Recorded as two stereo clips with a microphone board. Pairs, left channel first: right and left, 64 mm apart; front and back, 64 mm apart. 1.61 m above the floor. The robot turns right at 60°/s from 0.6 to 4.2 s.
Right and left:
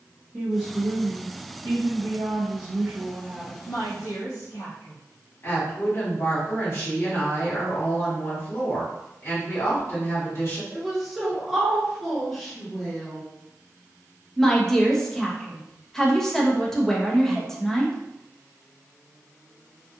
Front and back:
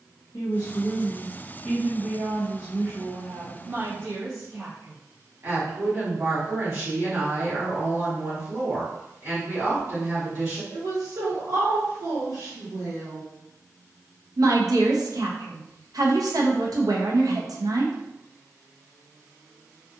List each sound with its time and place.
0.3 s a woman speaking: 15° left, 0.8 m; by 3.5 s 165° right, 0.8 m
3.6 s a woman speaking: 130° right, 0.6 m; by 5.0 s 95° right, 0.6 m
5.4 s a woman speaking: 135° right, 1.6 m
10.7 s a woman speaking: straight behind, 1.2 m
14.4 s a woman speaking: 175° right, 0.7 m